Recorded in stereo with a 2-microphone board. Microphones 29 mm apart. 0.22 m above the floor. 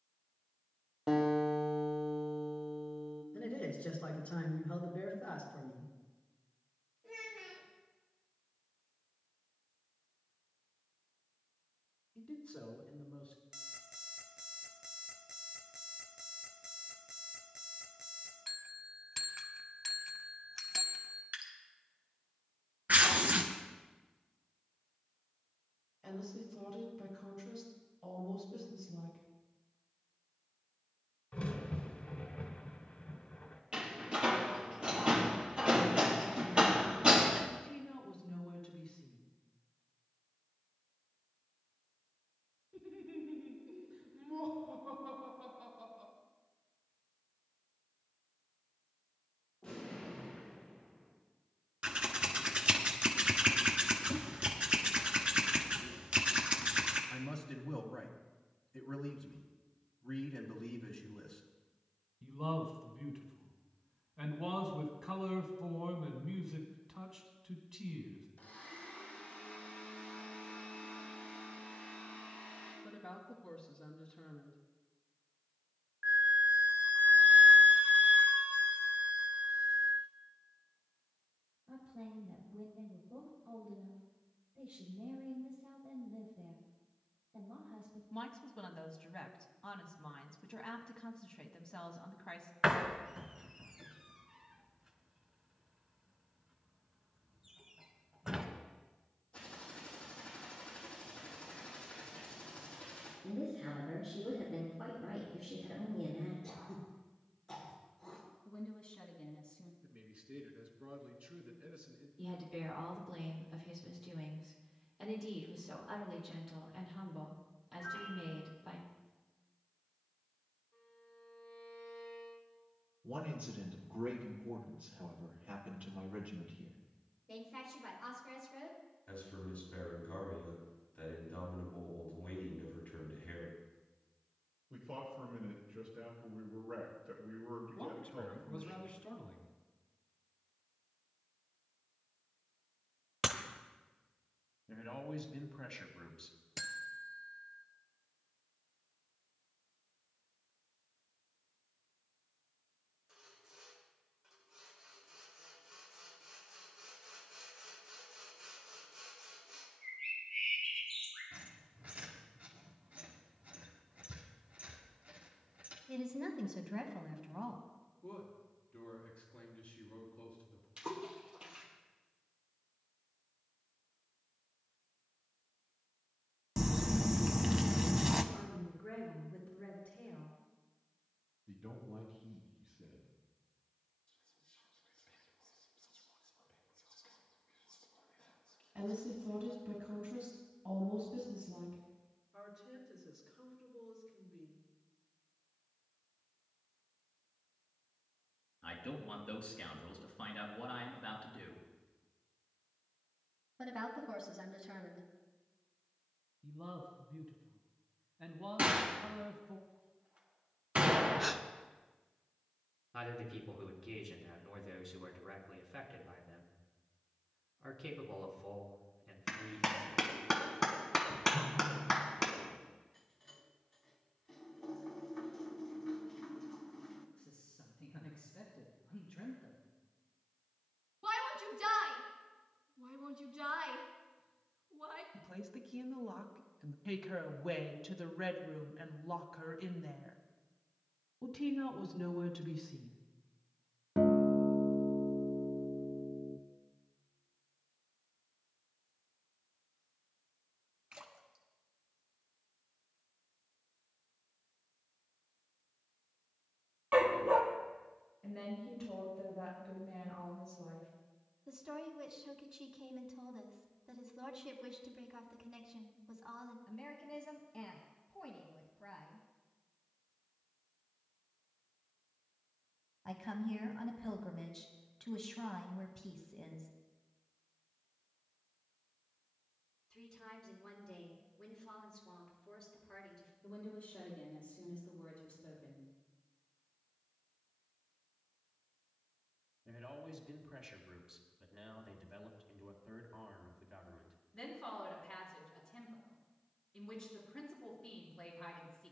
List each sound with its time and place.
1.1 s a guitar: 25° right (ahead or behind), 3 m
3.3 s a man speaking: 60° left (ahead or behind), 2.5 m
7.0 s a child speaking: 5° right (ahead or behind), 3.5 m
12.2 s a man speaking: 50° left (ahead or behind), 2.5 m
13.5 s an alarm clock: 25° right (ahead or behind), 1.5 m
18.5 s a bell: 5° left (ahead or behind), 0.8 m
21.3 s dripping: 65° right (ahead or behind), 1.5 m
22.9 s tearing paper: 70° right (ahead or behind), 1.1 m
26.0 s a woman speaking: 10° right (ahead or behind), 5.5 m
31.3 s a crack: 55° left (ahead or behind), 1.4 m
33.7 s a door slam: 35° right (ahead or behind), 4 m
37.5 s a woman speaking: 30° left (ahead or behind), 3.5 m
42.7 s laughter: 45° right (ahead or behind), 2.5 m
49.6 s an explosion: 25° left (ahead or behind), 6 m
51.8 s scissors: 45° right (ahead or behind), 1.2 m
57.1 s a man speaking: 15° left (ahead or behind), 1.2 m
62.2 s a man speaking: 15° right (ahead or behind), 1.6 m
68.4 s a blender: 65° left (ahead or behind), 7 m
72.8 s a woman speaking: 40° left (ahead or behind), 1.2 m
76.0 s a flute: 55° right (ahead or behind), 0.8 m
81.7 s a woman speaking: 50° right (ahead or behind), 4.5 m
88.1 s a woman speaking: 30° left (ahead or behind), 1.1 m
92.6 s a door slam: 25° right (ahead or behind), 1.5 m
99.3 s typing on a keyboard: 40° left (ahead or behind), 5.5 m
103.2 s a woman speaking: 5° right (ahead or behind), 3 m
106.4 s throat clearing: 10° left (ahead or behind), 3 m
108.5 s a woman speaking: 35° left (ahead or behind), 1.8 m
109.8 s a man speaking: 55° right (ahead or behind), 2.5 m
112.2 s a woman speaking: 10° right (ahead or behind), 5.5 m
117.8 s a piano: 50° left (ahead or behind), 3 m
120.7 s a violin: 35° left (ahead or behind), 6.5 m
123.0 s a man speaking: 55° right (ahead or behind), 4.5 m
127.3 s a woman speaking: 5° right (ahead or behind), 4.5 m
129.1 s a man speaking: 50° left (ahead or behind), 5.5 m
134.7 s a man speaking: 35° right (ahead or behind), 6 m
137.8 s a man speaking: 45° left (ahead or behind), 2.5 m
143.2 s breaking glass: 15° right (ahead or behind), 1.0 m
144.7 s a man speaking: 25° left (ahead or behind), 1.3 m
146.6 s a buzzer: 5° right (ahead or behind), 0.7 m
153.1 s sawing: 25° right (ahead or behind), 5.5 m
159.8 s a bird: 15° left (ahead or behind), 3 m
161.3 s a squeak: 65° right (ahead or behind), 2.5 m
165.9 s a woman speaking: 25° right (ahead or behind), 1.0 m
168.0 s a man speaking: 45° left (ahead or behind), 4 m
170.8 s a splash: 40° right (ahead or behind), 4 m
176.6 s crumpling: 15° right (ahead or behind), 0.7 m
178.3 s a woman speaking: 60° left (ahead or behind), 3 m
181.5 s a man speaking: 25° right (ahead or behind), 3 m
184.1 s whispering: 40° left (ahead or behind), 1.1 m
188.8 s a woman speaking: 70° right (ahead or behind), 4.5 m
192.3 s a woman speaking: 15° right (ahead or behind), 4 m
198.6 s a man speaking: 45° left (ahead or behind), 2 m
203.6 s a woman speaking: 45° right (ahead or behind), 1.6 m
206.4 s a man speaking: 30° right (ahead or behind), 1.2 m
208.6 s a gunshot: 60° right (ahead or behind), 2.5 m
211.2 s a gasp: 10° right (ahead or behind), 0.7 m
212.9 s a man speaking: 10° right (ahead or behind), 2.5 m
219.3 s a clap: 10° left (ahead or behind), 1.6 m
221.3 s a running tap: 10° left (ahead or behind), 0.9 m
227.2 s a man speaking: 40° left (ahead or behind), 2.5 m
231.0 s a shout: 35° right (ahead or behind), 2.5 m
235.1 s a woman speaking: 15° right (ahead or behind), 1.0 m
236.8 s a woman speaking: 5° right (ahead or behind), 1.0 m
241.2 s a woman speaking: centre (ahead or behind), 1.1 m
244.0 s a guitar: 25° right (ahead or behind), 0.8 m
250.9 s a splash: 45° right (ahead or behind), 1.3 m
256.9 s a dog barking: 65° right (ahead or behind), 1.7 m
258.2 s a woman speaking: 15° left (ahead or behind), 4.5 m
261.5 s a woman speaking: 25° right (ahead or behind), 1.8 m
266.7 s a woman speaking: 35° left (ahead or behind), 1.2 m
273.1 s a woman speaking: 15° left (ahead or behind), 1.0 m
279.9 s a woman speaking: 20° left (ahead or behind), 4 m
283.4 s a woman speaking: 50° left (ahead or behind), 5.5 m
289.6 s a man speaking: 20° right (ahead or behind), 1.7 m
294.3 s a woman speaking: 20° left (ahead or behind), 3 m